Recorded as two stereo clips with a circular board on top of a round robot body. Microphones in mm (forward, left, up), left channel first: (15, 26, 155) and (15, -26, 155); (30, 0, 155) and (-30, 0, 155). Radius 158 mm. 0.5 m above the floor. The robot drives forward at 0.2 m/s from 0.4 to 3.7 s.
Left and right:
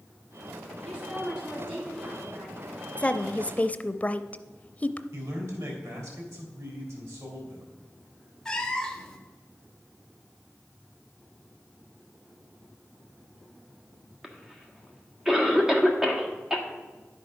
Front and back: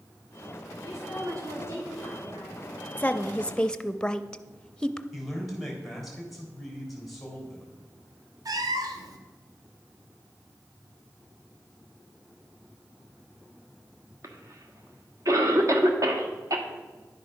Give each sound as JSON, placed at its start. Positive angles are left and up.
{"t": 0.8, "sound": "a woman speaking", "azimuth_deg": -155, "distance_m": 5.5}
{"t": 3.0, "sound": "a woman speaking", "azimuth_deg": 45, "distance_m": 0.7}
{"t": 5.1, "sound": "a man speaking", "azimuth_deg": -90, "distance_m": 3.0}
{"t": 8.4, "sound": "a cat meowing", "azimuth_deg": 170, "distance_m": 0.9}
{"t": 14.2, "sound": "a cough", "azimuth_deg": -165, "distance_m": 1.6}